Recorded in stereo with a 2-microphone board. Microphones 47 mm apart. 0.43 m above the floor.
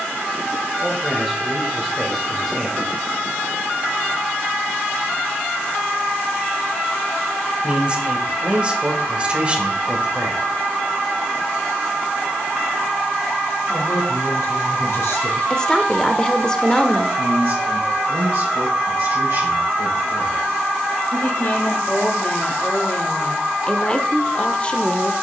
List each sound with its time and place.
0.8 s a man speaking: 5° right (ahead or behind), 1.6 m
7.6 s a man speaking: 25° right (ahead or behind), 1.7 m
13.7 s a woman speaking: 75° left (ahead or behind), 2.5 m
15.5 s a woman speaking: 15° left (ahead or behind), 0.9 m
17.2 s a man speaking: 65° right (ahead or behind), 4.5 m
21.1 s a woman speaking: 40° left (ahead or behind), 1.5 m
23.7 s a woman speaking: 25° left (ahead or behind), 0.9 m